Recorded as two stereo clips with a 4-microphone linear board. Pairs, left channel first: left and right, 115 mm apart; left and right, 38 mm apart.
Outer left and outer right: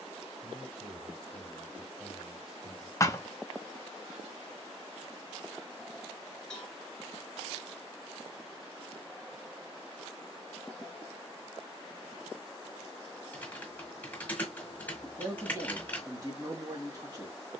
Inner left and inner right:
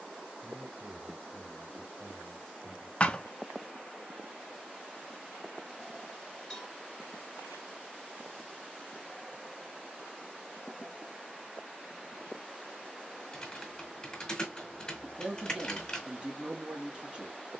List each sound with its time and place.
0.4 s a man speaking: 20° left (ahead or behind), 1.8 m; by 2.9 s 10° right (ahead or behind), 1.7 m
3.0 s a thud: 30° left (ahead or behind), 0.6 m
6.5 s a cowbell: 10° left (ahead or behind), 1.7 m
13.3 s typing on a keyboard: 15° left (ahead or behind), 1.5 m
15.0 s a man speaking: 30° right (ahead or behind), 1.9 m